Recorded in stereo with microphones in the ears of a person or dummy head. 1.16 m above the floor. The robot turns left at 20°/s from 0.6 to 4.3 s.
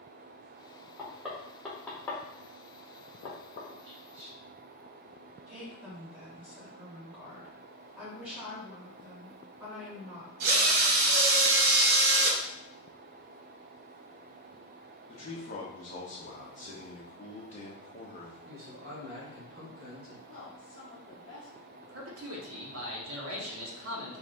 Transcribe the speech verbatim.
Take them then, said Ermengarde. I wish I were of them, but I am not. The tree frog was also out, sitting in a cool, damp corner. Use of automatic and pump guns and... Well, some of the best. Perpetuity by generation is common to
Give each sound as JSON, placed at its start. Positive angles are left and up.
{"t": 1.0, "sound": "knocking", "side_deg": -5, "distance_m": 1.1}
{"t": 3.8, "sound": "whispering", "side_deg": -65, "distance_m": 1.3}
{"t": 5.5, "sound": "a woman speaking", "side_deg": -5, "distance_m": 1.9}
{"t": 10.4, "sound": "a drill", "side_deg": -50, "distance_m": 0.6}
{"t": 15.1, "sound": "a man speaking", "side_deg": 40, "distance_m": 1.1}
{"t": 18.4, "sound": "a man speaking", "side_deg": -40, "distance_m": 1.0}
{"t": 20.3, "sound": "a woman speaking", "side_deg": 60, "distance_m": 0.8}
{"t": 21.8, "sound": "a man speaking", "side_deg": -80, "distance_m": 1.3}